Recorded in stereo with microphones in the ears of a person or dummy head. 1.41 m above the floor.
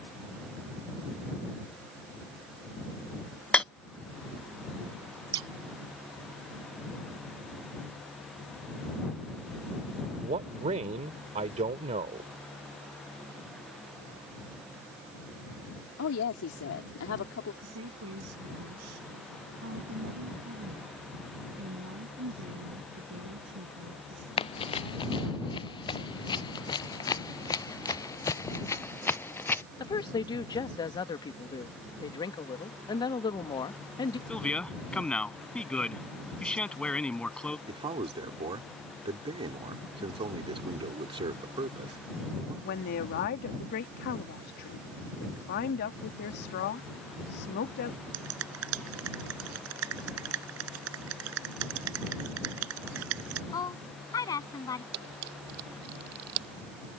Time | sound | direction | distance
3.5 | a rattle | 5° left (ahead or behind) | ?
5.3 | scissors | 25° right (ahead or behind) | ?
10.2 | a man speaking | 35° right (ahead or behind) | ?
16.0 | a woman speaking | 80° left | ?
17.6 | a woman speaking | 80° right | ?
24.4 | running footsteps | 30° left (ahead or behind) | ?
29.8 | a woman speaking | 20° left (ahead or behind) | ?
34.3 | a man speaking | 5° left (ahead or behind) | ?
37.7 | a man speaking | 30° right (ahead or behind) | ?
42.6 | a woman speaking | 55° left (ahead or behind) | ?
48.1 | a finger snap | 80° right | ?
53.5 | a woman speaking | 20° left (ahead or behind) | ?
54.9 | a camera shutter | 60° right (ahead or behind) | ?